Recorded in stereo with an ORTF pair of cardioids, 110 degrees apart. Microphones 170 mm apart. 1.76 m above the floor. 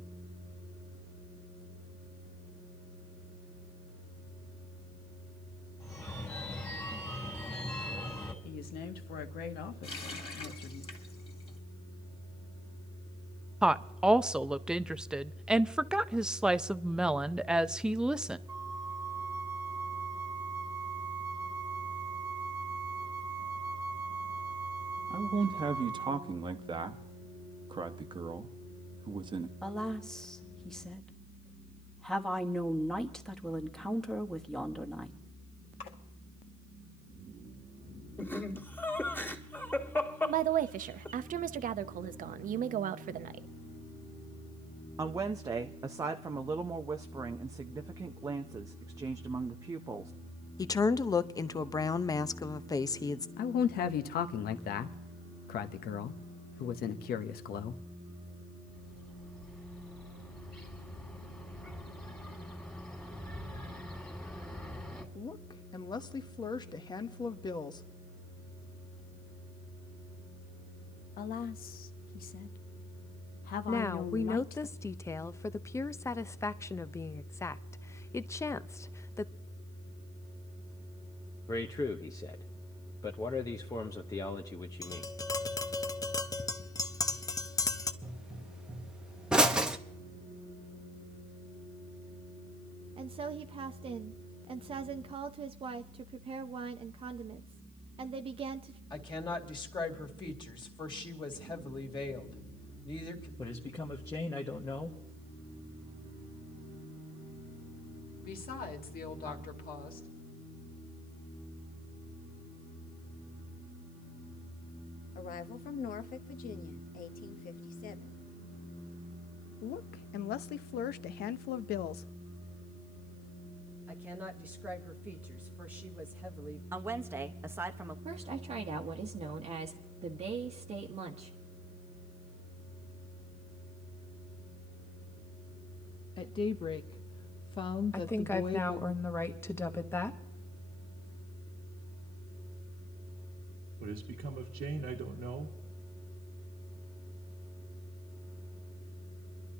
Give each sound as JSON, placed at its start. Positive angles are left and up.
{"t": 5.8, "sound": "a phone ringing", "azimuth_deg": 15, "distance_m": 2.5}
{"t": 8.4, "sound": "a woman speaking", "azimuth_deg": 65, "distance_m": 1.6}
{"t": 9.8, "sound": "a running tap", "azimuth_deg": 35, "distance_m": 2.5}
{"t": 13.6, "sound": "a woman speaking", "azimuth_deg": -5, "distance_m": 0.6}
{"t": 18.5, "sound": "a flute", "azimuth_deg": -20, "distance_m": 1.6}
{"t": 25.1, "sound": "a man speaking", "azimuth_deg": -30, "distance_m": 1.0}
{"t": 29.6, "sound": "a woman speaking", "azimuth_deg": 5, "distance_m": 1.3}
{"t": 35.8, "sound": "a splash", "azimuth_deg": 60, "distance_m": 1.8}
{"t": 38.2, "sound": "laughter", "azimuth_deg": 10, "distance_m": 1.8}
{"t": 40.2, "sound": "a woman speaking", "azimuth_deg": -55, "distance_m": 0.7}
{"t": 45.0, "sound": "a woman speaking", "azimuth_deg": -20, "distance_m": 0.5}
{"t": 50.6, "sound": "a woman speaking", "azimuth_deg": 20, "distance_m": 0.7}
{"t": 53.4, "sound": "a man speaking", "azimuth_deg": 65, "distance_m": 0.9}
{"t": 58.7, "sound": "a bird", "azimuth_deg": 5, "distance_m": 2.0}
{"t": 65.2, "sound": "a woman speaking", "azimuth_deg": 25, "distance_m": 1.0}
{"t": 71.2, "sound": "a woman speaking", "azimuth_deg": 60, "distance_m": 0.7}
{"t": 73.7, "sound": "a woman speaking", "azimuth_deg": 15, "distance_m": 0.5}
{"t": 81.5, "sound": "a man speaking", "azimuth_deg": 20, "distance_m": 0.7}
{"t": 84.8, "sound": "tapping", "azimuth_deg": 20, "distance_m": 0.7}
{"t": 88.0, "sound": "a pop", "azimuth_deg": -5, "distance_m": 1.0}
{"t": 93.0, "sound": "a woman speaking", "azimuth_deg": -35, "distance_m": 0.6}
{"t": 98.9, "sound": "a woman speaking", "azimuth_deg": 30, "distance_m": 2.0}
{"t": 103.4, "sound": "a man speaking", "azimuth_deg": 20, "distance_m": 1.1}
{"t": 108.2, "sound": "a woman speaking", "azimuth_deg": 60, "distance_m": 2.0}
{"t": 115.2, "sound": "a woman speaking", "azimuth_deg": 55, "distance_m": 1.0}
{"t": 119.6, "sound": "a woman speaking", "azimuth_deg": 70, "distance_m": 0.6}
{"t": 123.9, "sound": "a woman speaking", "azimuth_deg": -10, "distance_m": 1.1}
{"t": 126.7, "sound": "a woman speaking", "azimuth_deg": -15, "distance_m": 1.0}
{"t": 128.1, "sound": "a woman speaking", "azimuth_deg": -40, "distance_m": 1.1}
{"t": 136.2, "sound": "a woman speaking", "azimuth_deg": 30, "distance_m": 0.6}
{"t": 137.9, "sound": "a woman speaking", "azimuth_deg": 15, "distance_m": 1.2}
{"t": 143.8, "sound": "a man speaking", "azimuth_deg": -70, "distance_m": 1.4}